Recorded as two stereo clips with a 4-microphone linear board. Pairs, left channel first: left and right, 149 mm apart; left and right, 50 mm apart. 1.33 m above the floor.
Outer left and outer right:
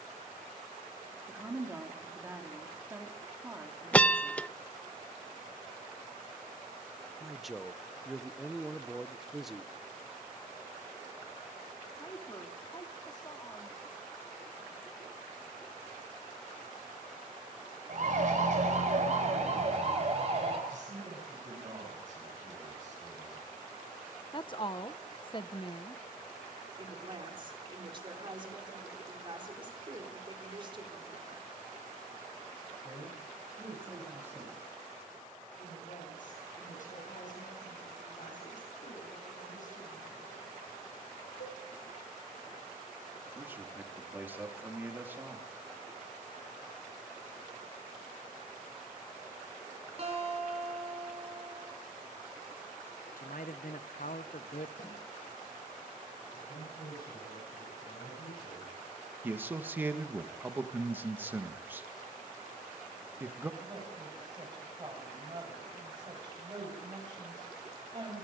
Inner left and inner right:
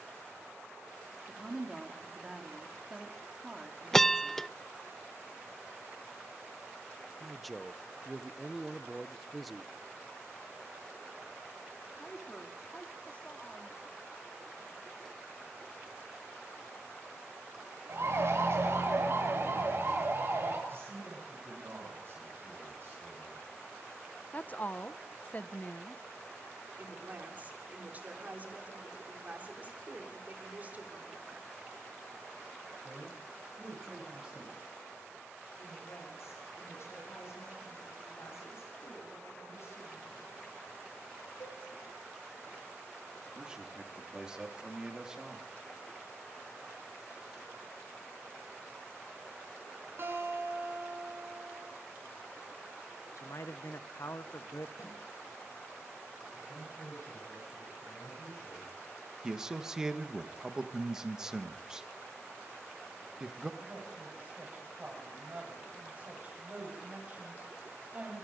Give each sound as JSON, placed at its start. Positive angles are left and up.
{"t": 1.3, "sound": "a woman speaking", "side_deg": -15, "distance_m": 2.5}
{"t": 3.9, "sound": "a bell", "side_deg": 10, "distance_m": 0.5}
{"t": 7.2, "sound": "a man speaking", "side_deg": 0, "distance_m": 0.9}
{"t": 11.9, "sound": "a woman speaking", "side_deg": 25, "distance_m": 2.5}
{"t": 17.9, "sound": "a siren", "side_deg": -60, "distance_m": 5.0}
{"t": 20.7, "sound": "a man speaking", "side_deg": -35, "distance_m": 8.0}
{"t": 24.3, "sound": "a woman speaking", "side_deg": 35, "distance_m": 0.8}
{"t": 26.8, "sound": "a woman speaking", "side_deg": -35, "distance_m": 3.5}
{"t": 32.8, "sound": "a man speaking", "side_deg": -15, "distance_m": 8.0}
{"t": 35.6, "sound": "a woman speaking", "side_deg": 60, "distance_m": 8.5}
{"t": 41.4, "sound": "a cowbell", "side_deg": 70, "distance_m": 1.7}
{"t": 43.4, "sound": "a man speaking", "side_deg": -15, "distance_m": 3.5}
{"t": 50.0, "sound": "a guitar", "side_deg": -45, "distance_m": 6.0}
{"t": 53.2, "sound": "a man speaking", "side_deg": 65, "distance_m": 0.8}
{"t": 54.8, "sound": "a snare drum", "side_deg": 65, "distance_m": 8.0}
{"t": 56.3, "sound": "a man speaking", "side_deg": 80, "distance_m": 8.5}
{"t": 59.2, "sound": "a man speaking", "side_deg": -15, "distance_m": 1.4}
{"t": 63.6, "sound": "a woman speaking", "side_deg": -30, "distance_m": 9.0}